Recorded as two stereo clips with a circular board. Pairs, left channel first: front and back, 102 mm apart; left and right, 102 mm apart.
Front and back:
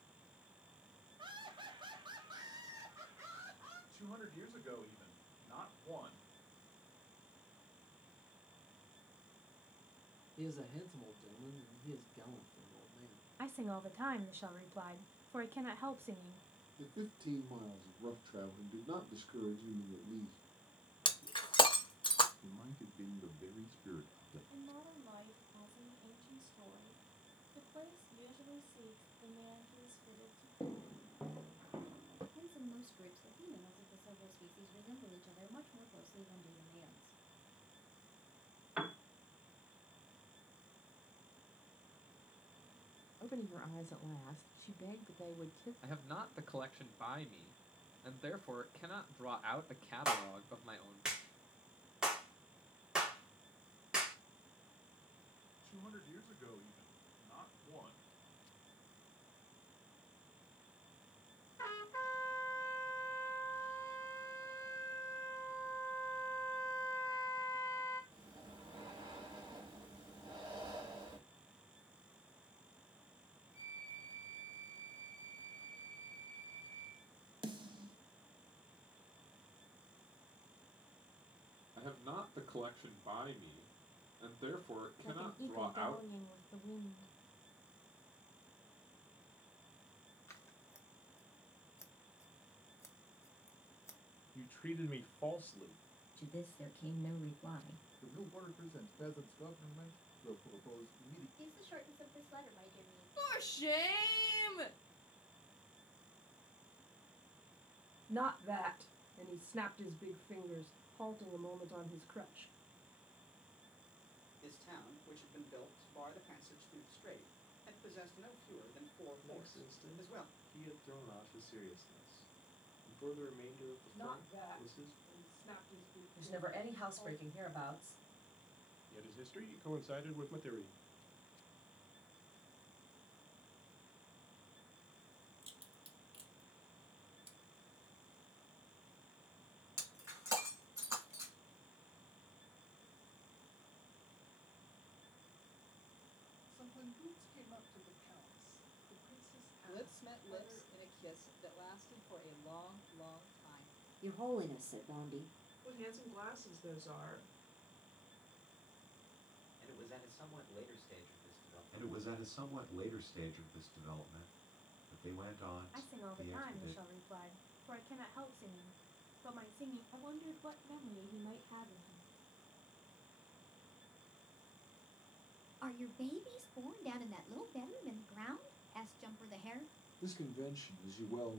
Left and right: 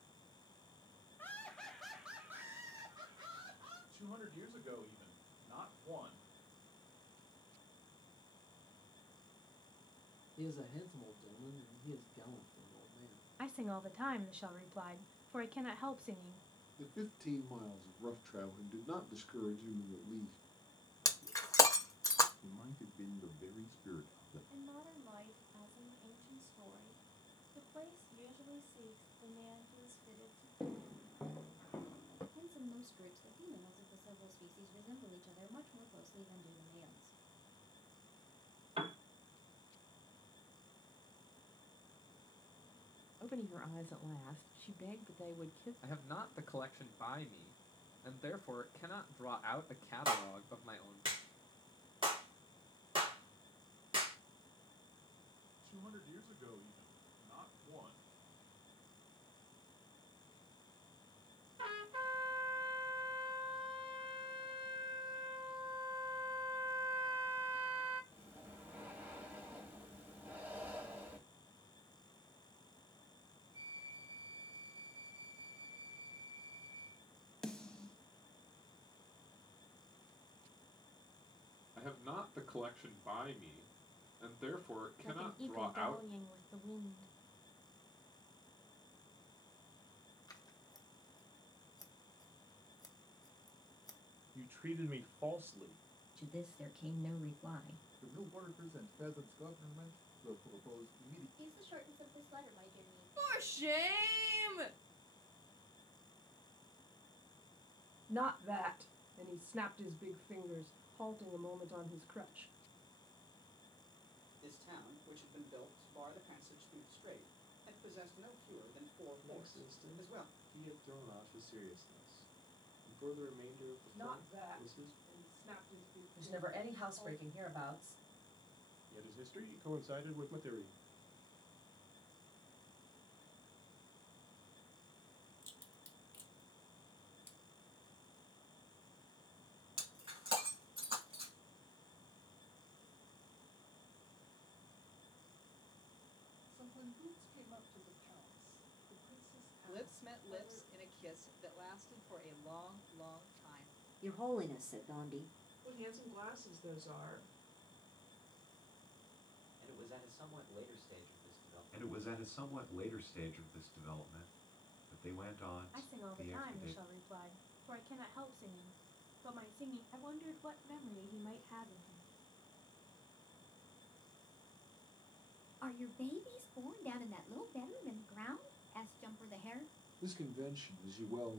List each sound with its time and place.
1.2 s laughter: 155° left, 0.9 m; by 3.8 s 110° right, 1.2 m
3.9 s a man speaking: 100° right, 2.0 m
10.4 s a man speaking: 95° left, 0.7 m
13.4 s a woman speaking: 150° right, 0.5 m
16.8 s a man speaking: 175° left, 0.9 m
21.1 s breaking glass: 35° left, 0.6 m
22.4 s a man speaking: 120° left, 0.8 m
24.5 s a woman speaking: 150° right, 1.2 m
30.6 s footsteps: 10° right, 0.7 m; by 32.2 s 145° left, 0.9 m
32.4 s a woman speaking: 115° right, 1.3 m
38.8 s a piano: 100° right, 0.7 m
43.2 s a woman speaking: 35° left, 0.6 m
45.8 s a man speaking: 110° left, 0.6 m
50.0 s a clap: 100° right, 1.4 m
55.6 s a man speaking: 75° right, 1.4 m
61.6 s a trumpet: 60° right, 0.7 m
68.1 s breathing: 155° right, 1.2 m
73.5 s a flute: 70° right, 1.7 m
77.4 s a snare drum: 170° left, 0.6 m
81.8 s a man speaking: 165° right, 0.8 m
85.0 s a woman speaking: 15° left, 0.6 m
90.3 s scissors: 55° left, 0.6 m
94.3 s a man speaking: 50° right, 0.6 m
96.2 s a woman speaking: 20° right, 1.2 m
98.0 s a man speaking: 50° right, 0.8 m
101.4 s a woman speaking: 105° right, 2.5 m
103.2 s a shout: 40° right, 0.9 m
108.1 s a woman speaking: 135° right, 0.9 m
114.4 s a man speaking: 75° right, 2.5 m
119.2 s a man speaking: 75° right, 1.3 m
123.9 s a woman speaking: 40° right, 1.4 m
126.2 s a woman speaking: 115° right, 1.8 m
128.9 s a man speaking: 100° right, 0.7 m
135.4 s a crack: 155° left, 1.0 m
139.8 s breaking glass: 120° right, 1.8 m
146.5 s a woman speaking: 100° right, 2 m
149.7 s a woman speaking: 5° right, 0.9 m
154.0 s a woman speaking: 165° right, 0.9 m
155.6 s a woman speaking: 115° right, 2.5 m
159.6 s a man speaking: 70° right, 2 m
161.7 s a man speaking: 150° left, 1.5 m
165.7 s a woman speaking: 120° right, 1.0 m
169.9 s a woman speaking: 165° left, 1.2 m
175.6 s a woman speaking: 100° left, 0.8 m
180.0 s a man speaking: 50° right, 1.0 m